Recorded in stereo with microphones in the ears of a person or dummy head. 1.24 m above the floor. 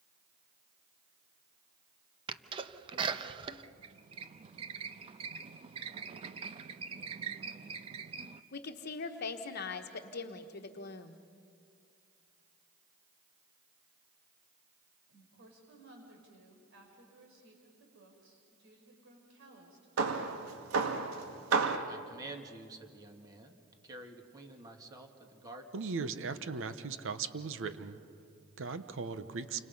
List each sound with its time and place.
2.3 s a sneeze: 25° right (ahead or behind), 1.1 m
3.6 s a squeak: 35° right (ahead or behind), 0.7 m
8.5 s a woman speaking: 50° left (ahead or behind), 1.4 m
15.1 s a woman speaking: 65° right (ahead or behind), 5.5 m
20.0 s hammering: 75° right (ahead or behind), 1.6 m
21.9 s a man speaking: 20° right (ahead or behind), 2.5 m
25.7 s a man speaking: 60° right (ahead or behind), 1.1 m